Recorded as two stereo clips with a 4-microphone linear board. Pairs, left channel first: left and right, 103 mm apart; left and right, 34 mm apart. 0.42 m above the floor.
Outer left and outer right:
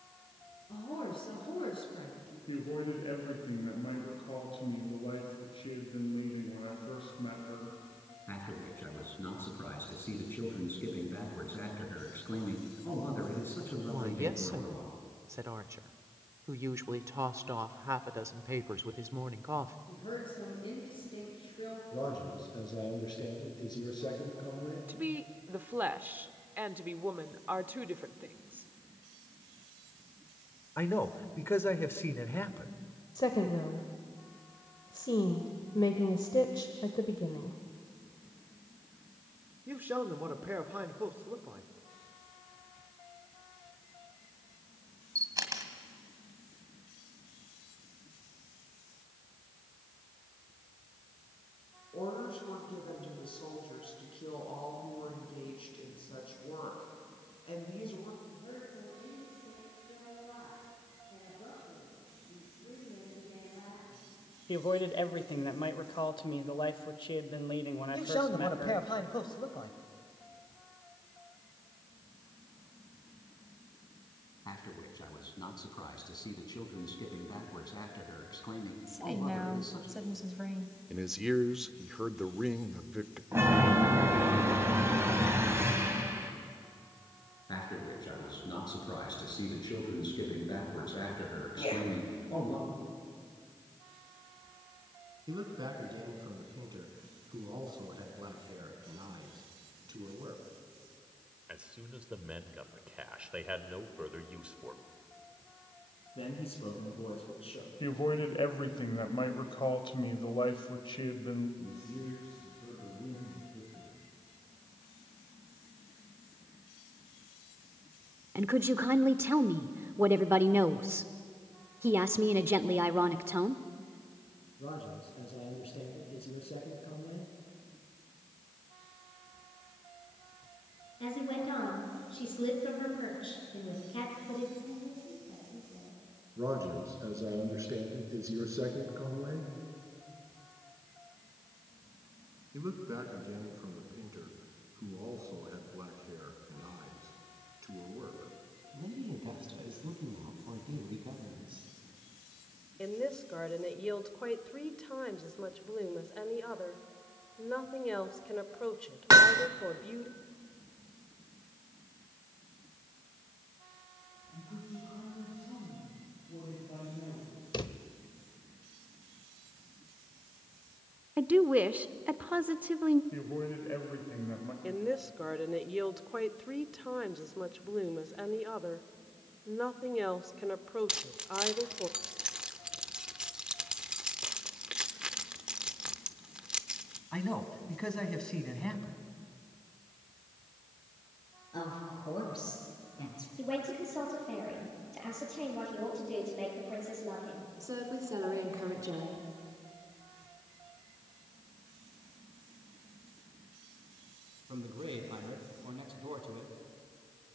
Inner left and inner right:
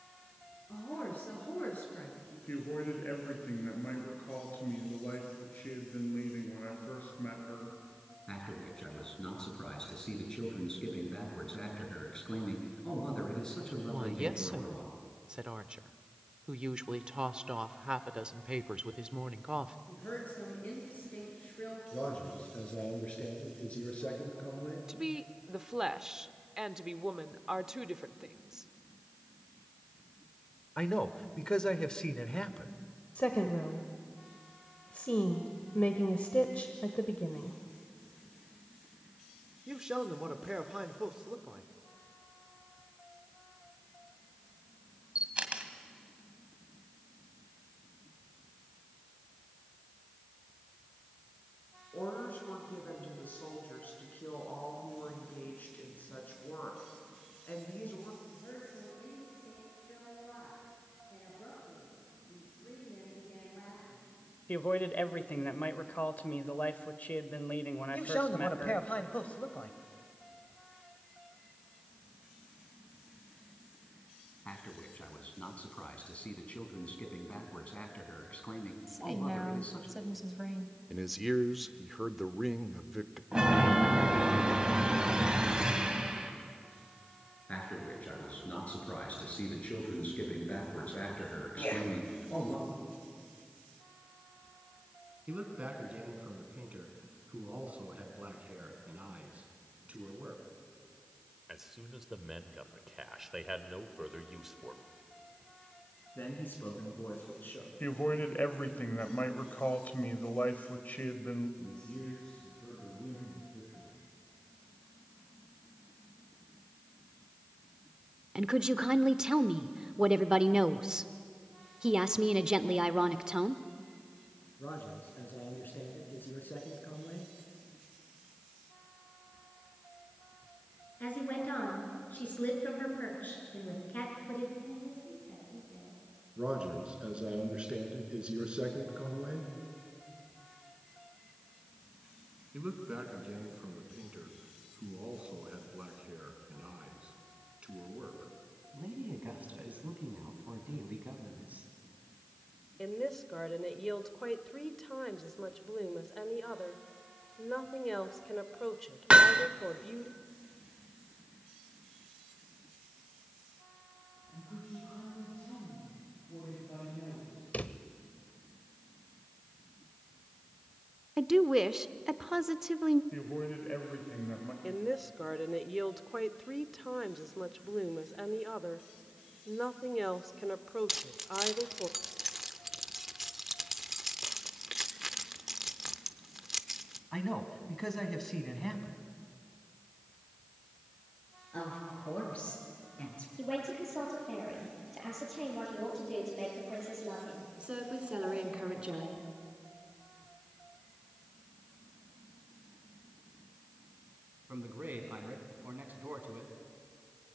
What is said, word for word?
A horse, a horse, cried the king. He avoided everything that might recall to me the life that she had been leading when I first met her. After which I was not surprised to see the children skipping backwards after her, exclaiming, "Oh, mother, it is such a lovely day for a walk." "Why, yes, I will," said Archer, who usually tossed off half a dozen papers with his morning coffee. He heard some indistinct shrill... Rogers, as I understand it, is your second comrade? To be the flesh and to be woman are two different things. I know, because I have seen it happen. Second row. Scene, making a stitch at the beginning. You've shown them what a pair of hind hoofs look like. Orders were given to the soldiers to kill all who were engaged in such work, and these were... heard some indistinct shrill laugh, and abruptly, these three men began laughing. He avoided everything that might recall to me the life which she had been leading when I first met her. You've shown them what a pair of hind hoofs look like. After which I was not surprised to see the children skipping backwards after her, exclaiming, "Say oh, now," said Missus Vrain. In his ears, he heard the ring of victory. After which I was not surprised to see the children skipping backwards after her, exclaiming, "Oh, mother." He looked back again from the painter, who also had black hair and eyes, to her work. As soon as the men got the cash, they had no further use for me. Then he spoke in a voice which shook. He avoided everything that might recall to me the life which she had been... In his ears, he heard the ring of victory. "And could you kindly tell me what everybody knows?" he asked me in a gently ironic tone. Rogers, as I understand it, is your second comrade? As he went on, she slid from her perch, and with cat-footed as he said, "Rogers, as I understand it, is your second comrade?" He looked back again from the painter, who also had black hair and eyes, to her work. Lady Augusta is looking out for a daily governess. In this garden it yields quite three times as much bloom as any other. Nothing else can approach it, either for beauty. And could you kindly tell me what everybody knows? I do wish I positively... He avoided everything that might... In this garden it yields quite three times as much bloom as any other. Nothing else can approach it, either for... I know, because I have seen it happen. Of course. He went to consult a fairy to ascertain what he ought to do to make the princess love him. Serve with celery and currant jelly. From the grave, Heinrich, or next door to it,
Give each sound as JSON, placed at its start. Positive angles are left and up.
{"t": 0.7, "sound": "a woman speaking", "side_deg": 55, "distance_m": 6.0}
{"t": 2.5, "sound": "a man speaking", "side_deg": 60, "distance_m": 5.5}
{"t": 8.3, "sound": "a man speaking", "side_deg": 25, "distance_m": 7.0}
{"t": 13.9, "sound": "a woman speaking", "side_deg": -30, "distance_m": 0.8}
{"t": 19.9, "sound": "a woman speaking", "side_deg": 55, "distance_m": 8.0}
{"t": 21.9, "sound": "a man speaking", "side_deg": 45, "distance_m": 6.5}
{"t": 24.9, "sound": "a woman speaking", "side_deg": -20, "distance_m": 0.8}
{"t": 30.8, "sound": "a man speaking", "side_deg": 25, "distance_m": 1.2}
{"t": 33.1, "sound": "a woman speaking", "side_deg": 45, "distance_m": 1.3}
{"t": 39.7, "sound": "a man speaking", "side_deg": -20, "distance_m": 1.2}
{"t": 45.1, "sound": "a camera shutter", "side_deg": -35, "distance_m": 1.7}
{"t": 51.9, "sound": "a woman speaking", "side_deg": 60, "distance_m": 6.0}
{"t": 58.3, "sound": "a woman speaking", "side_deg": 60, "distance_m": 7.5}
{"t": 64.5, "sound": "a man speaking", "side_deg": 55, "distance_m": 1.2}
{"t": 67.9, "sound": "a man speaking", "side_deg": 50, "distance_m": 1.8}
{"t": 74.5, "sound": "a man speaking", "side_deg": 45, "distance_m": 3.5}
{"t": 78.9, "sound": "a woman speaking", "side_deg": 0, "distance_m": 2.0}
{"t": 80.9, "sound": "a man speaking", "side_deg": -5, "distance_m": 0.8}
{"t": 83.3, "sound": "a chime", "side_deg": -25, "distance_m": 3.0}
{"t": 87.5, "sound": "a man speaking", "side_deg": 45, "distance_m": 7.0}
{"t": 91.6, "sound": "a man speaking", "side_deg": 70, "distance_m": 3.0}
{"t": 95.3, "sound": "a man speaking", "side_deg": -45, "distance_m": 4.0}
{"t": 101.5, "sound": "a man speaking", "side_deg": -10, "distance_m": 1.5}
{"t": 106.2, "sound": "a man speaking", "side_deg": 75, "distance_m": 5.0}
{"t": 107.8, "sound": "a man speaking", "side_deg": 55, "distance_m": 2.0}
{"t": 111.6, "sound": "a man speaking", "side_deg": 30, "distance_m": 8.0}
{"t": 118.3, "sound": "a woman speaking", "side_deg": -25, "distance_m": 0.8}
{"t": 124.6, "sound": "a man speaking", "side_deg": 80, "distance_m": 4.0}
{"t": 131.0, "sound": "a woman speaking", "side_deg": 60, "distance_m": 7.0}
{"t": 134.6, "sound": "a woman speaking", "side_deg": 45, "distance_m": 5.0}
{"t": 136.4, "sound": "a man speaking", "side_deg": -30, "distance_m": 5.0}
{"t": 142.5, "sound": "a man speaking", "side_deg": -35, "distance_m": 4.0}
{"t": 148.7, "sound": "a woman speaking", "side_deg": -60, "distance_m": 3.0}
{"t": 152.8, "sound": "a woman speaking", "side_deg": 5, "distance_m": 1.3}
{"t": 159.1, "sound": "hammering", "side_deg": -35, "distance_m": 0.7}
{"t": 164.3, "sound": "a woman speaking", "side_deg": 60, "distance_m": 9.5}
{"t": 167.5, "sound": "a drawer", "side_deg": 50, "distance_m": 0.7}
{"t": 171.2, "sound": "a woman speaking", "side_deg": -15, "distance_m": 0.7}
{"t": 173.1, "sound": "a man speaking", "side_deg": 25, "distance_m": 2.0}
{"t": 174.6, "sound": "a woman speaking", "side_deg": 0, "distance_m": 0.8}
{"t": 180.9, "sound": "keys jangling", "side_deg": -10, "distance_m": 0.8}
{"t": 187.1, "sound": "a man speaking", "side_deg": 10, "distance_m": 2.5}
{"t": 191.5, "sound": "a woman speaking", "side_deg": 40, "distance_m": 6.5}
{"t": 193.4, "sound": "a man speaking", "side_deg": 5, "distance_m": 9.5}
{"t": 197.6, "sound": "a woman speaking", "side_deg": -35, "distance_m": 4.5}
{"t": 204.5, "sound": "a man speaking", "side_deg": -70, "distance_m": 4.0}